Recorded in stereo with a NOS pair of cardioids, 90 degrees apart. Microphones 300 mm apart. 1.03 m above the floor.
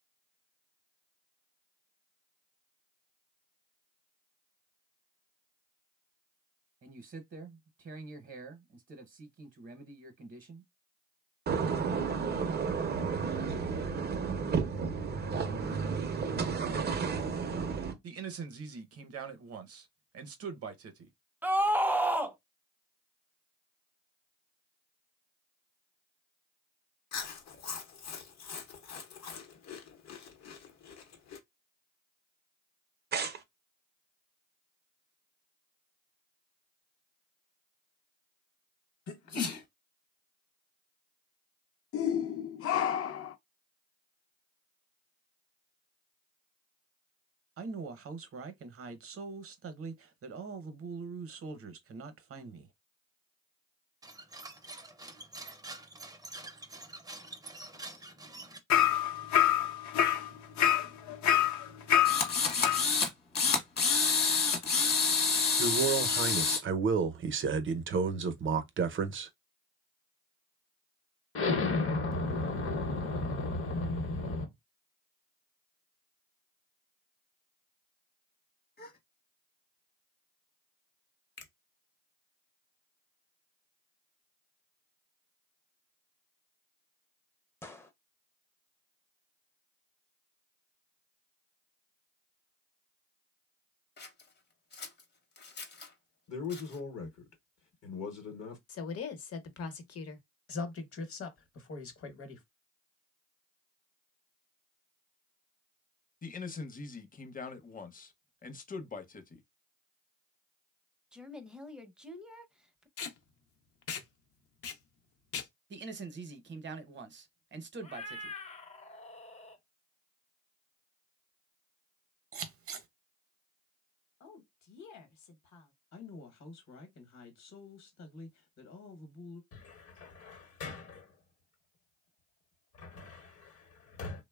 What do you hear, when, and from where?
6.8 s a man speaking: 40° right, 0.7 m
11.5 s a door slam: 35° right, 0.6 m
18.0 s a man speaking: 55° right, 0.7 m
21.4 s a scream: 5° right, 0.6 m
27.1 s chewing: 65° left, 0.8 m
33.1 s tearing paper: 35° right, 0.6 m
39.1 s a sneeze: 65° left, 1.1 m
41.9 s a shout: 50° left, 0.6 m
47.6 s a woman speaking: 50° right, 0.7 m
54.0 s a squeak: 15° right, 0.5 m
58.7 s hammering: 65° left, 0.7 m
62.0 s a drill: 50° left, 1.2 m
65.6 s a man speaking: 45° right, 0.6 m
71.3 s an explosion: 50° left, 0.9 m
78.8 s a gasp: 35° left, 0.8 m
81.4 s a finger snap: 35° left, 0.8 m
87.6 s a gunshot: 10° left, 0.5 m
94.0 s scissors: 35° left, 0.8 m
96.3 s a man speaking: 55° left, 0.9 m
98.7 s a woman speaking: 55° left, 1.0 m
100.5 s a man speaking: 50° left, 1.0 m
106.2 s a man speaking: 30° left, 0.7 m
111.1 s a woman speaking: 5° right, 0.6 m
113.0 s tape being pulled: 50° left, 0.6 m
115.7 s a man speaking: 40° right, 0.7 m
117.8 s a cat meowing: 25° left, 0.6 m
122.3 s scissors: 50° right, 0.7 m
124.2 s a woman speaking: 70° left, 1.0 m
125.9 s a woman speaking: 60° left, 1.0 m
129.5 s a cupboard door: 55° left, 1.0 m